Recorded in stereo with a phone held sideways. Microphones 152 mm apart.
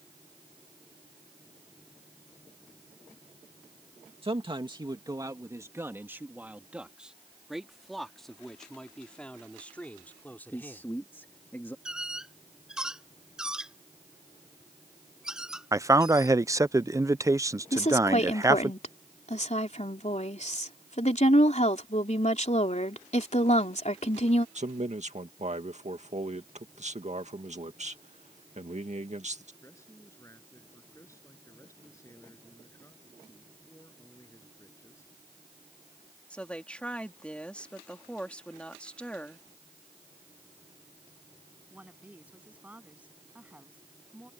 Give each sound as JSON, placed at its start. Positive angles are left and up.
{"t": 4.2, "sound": "a man speaking", "side_deg": -35}
{"t": 10.5, "sound": "a man speaking", "side_deg": 15}
{"t": 11.8, "sound": "a squeak", "side_deg": -5}
{"t": 15.7, "sound": "a man speaking", "side_deg": -20}
{"t": 17.7, "sound": "a woman speaking", "side_deg": 50}
{"t": 24.6, "sound": "a man speaking", "side_deg": -50}
{"t": 29.6, "sound": "a man speaking", "side_deg": 20}
{"t": 36.3, "sound": "a woman speaking", "side_deg": 5}
{"t": 41.7, "sound": "a woman speaking", "side_deg": -10}